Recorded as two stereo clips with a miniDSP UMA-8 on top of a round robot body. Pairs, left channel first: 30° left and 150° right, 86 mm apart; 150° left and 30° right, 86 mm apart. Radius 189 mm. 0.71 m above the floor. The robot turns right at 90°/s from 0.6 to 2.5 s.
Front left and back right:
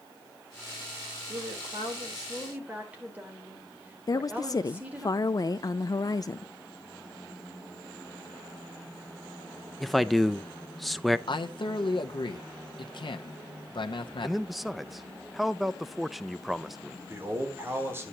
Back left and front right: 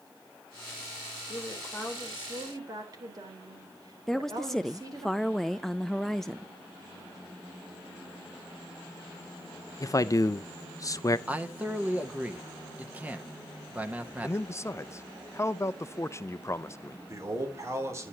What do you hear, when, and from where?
1.3 s a woman speaking: 175° left, 3.5 m; by 5.1 s 75° right, 3.5 m
4.1 s a woman speaking: 65° left, 0.5 m
9.8 s a man speaking: 120° left, 0.6 m
11.3 s a man speaking: 40° left, 1.1 m
14.2 s a man speaking: 120° left, 0.7 m
17.1 s a man speaking: 85° right, 3 m